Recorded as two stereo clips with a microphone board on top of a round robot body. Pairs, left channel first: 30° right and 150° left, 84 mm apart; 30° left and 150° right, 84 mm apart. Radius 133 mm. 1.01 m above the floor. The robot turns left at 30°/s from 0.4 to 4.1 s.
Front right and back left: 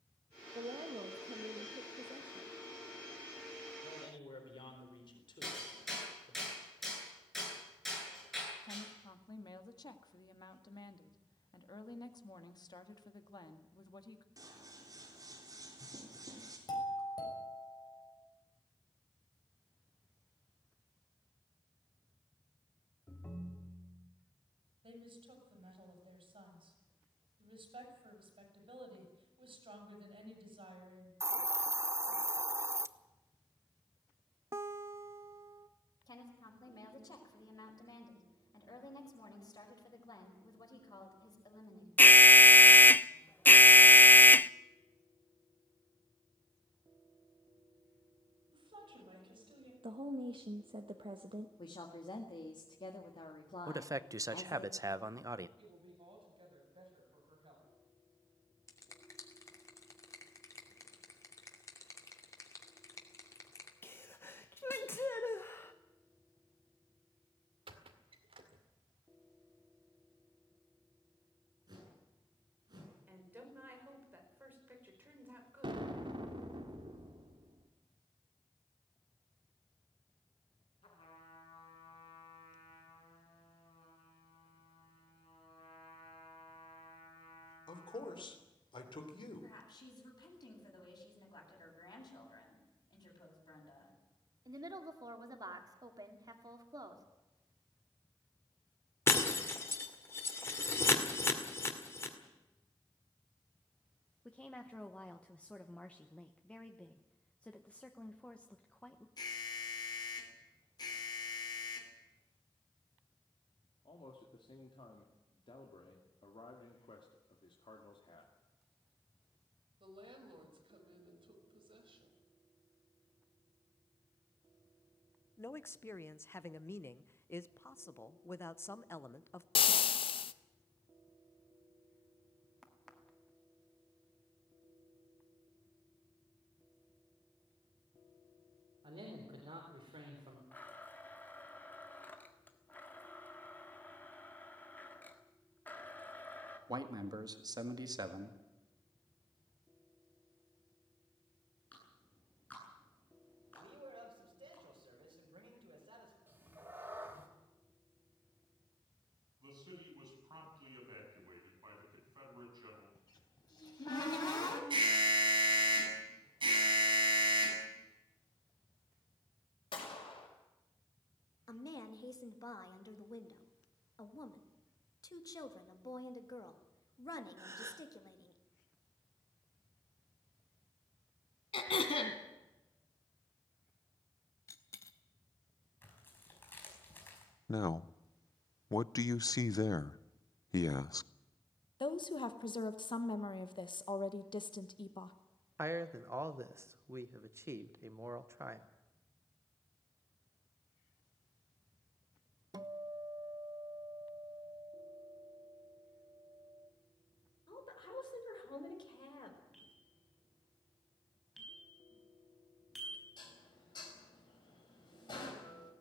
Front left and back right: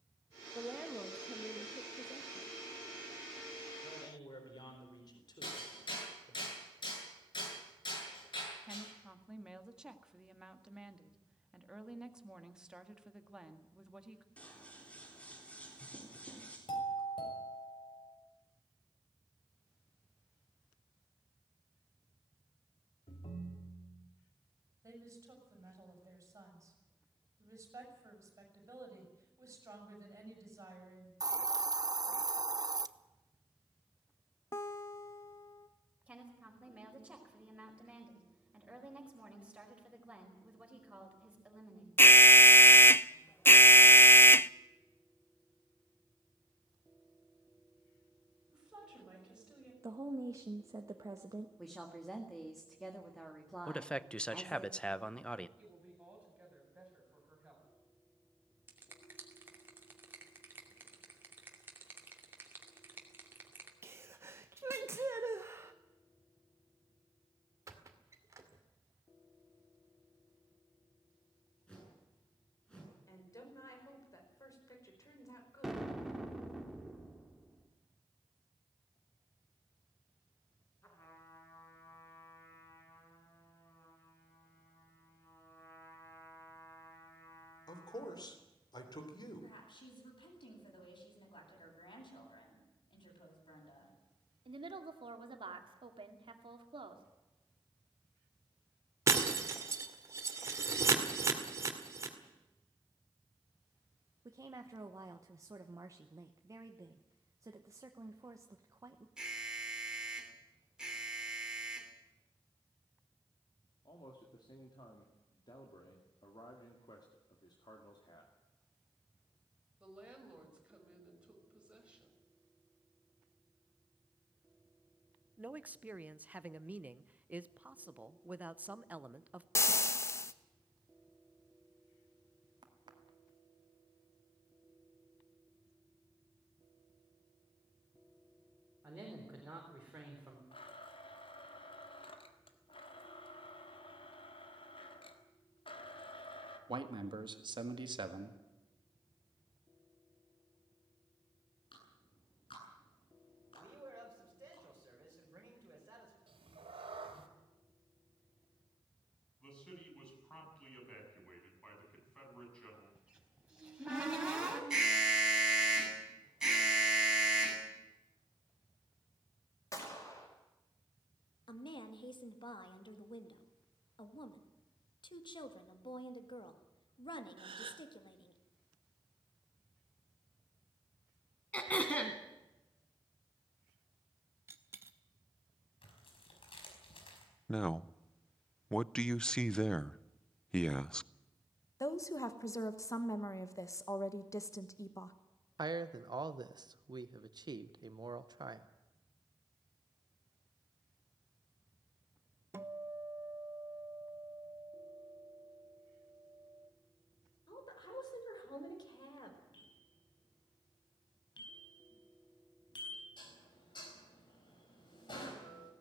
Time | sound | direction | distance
0.6 | a woman speaking | 130° left | 1.7 m
3.8 | a man speaking | 5° left | 4 m
5.4 | hammering | 55° left | 9.5 m
8.6 | a woman speaking | 70° right | 1.8 m
14.4 | scissors | 105° left | 4 m
16.7 | a doorbell | 10° left | 6.5 m
23.1 | a ringtone | 35° left | 1.9 m
24.8 | a woman speaking | 155° left | 6.5 m
31.2 | a hiss | 165° right | 1.0 m
34.5 | a guitar | 90° left | 0.5 m
36.1 | a woman speaking | 75° right | 5 m
42.0 | an alarm | 5° left | 0.7 m
48.5 | a woman speaking | 130° left | 6.5 m
49.8 | a woman speaking | 160° left | 1.3 m
51.6 | a woman speaking | 60° right | 2.0 m
53.7 | a man speaking | 105° left | 0.9 m
55.6 | a woman speaking | 135° left | 7.5 m
58.7 | a finger snap | 85° right | 2.5 m
63.8 | a sneeze | 90° right | 1.0 m
67.7 | a squeak | 155° left | 2 m
71.7 | a whoosh | 110° left | 10 m
73.1 | a woman speaking | 80° left | 5.5 m
75.6 | an explosion | 125° left | 2.5 m
80.8 | a trumpet | 30° right | 4.5 m
87.7 | a man speaking | 5° right | 3 m
89.4 | a woman speaking | 10° left | 9.5 m
94.5 | a woman speaking | 165° right | 2.5 m
99.1 | breaking glass | 95° right | 2 m
104.2 | a woman speaking | 105° right | 1.3 m
109.2 | an alarm | 70° right | 3.5 m
113.8 | a man speaking | 5° right | 2 m
119.8 | a woman speaking | 135° left | 5 m
125.4 | a man speaking | 85° right | 0.9 m
129.6 | frying | 30° right | 0.6 m
132.6 | a crack | 115° right | 1.9 m
138.8 | a man speaking | 140° left | 4 m
140.5 | a blender | 40° left | 1.7 m
146.7 | a man speaking | 170° right | 1.8 m
151.7 | a clap | 40° left | 10 m
153.6 | a man speaking | 145° left | 5 m
156.3 | a cat meowing | 145° right | 2.5 m
159.4 | a man speaking | 110° left | 8 m
162.9 | a cupboard door | 70° right | 4 m
164.7 | an alarm | 130° left | 9 m
169.7 | a gunshot | 20° right | 6 m
171.5 | a woman speaking | 10° left | 2 m
177.4 | a gasp | 155° right | 1.3 m
181.5 | throat clearing | 45° right | 1.7 m
184.5 | a dropped coin | 85° right | 0.7 m
185.8 | tearing paper | 35° left | 5 m
187.5 | a man speaking | 50° right | 0.6 m
191.8 | a woman speaking | 20° right | 1.2 m
195.6 | a man speaking | 160° right | 1.0 m
202.5 | a guitar | 160° left | 1.0 m
207.5 | a woman speaking | 5° right | 5.5 m
209.5 | a bell | 60° left | 4.5 m
213.2 | dishes clattering | straight ahead | 5 m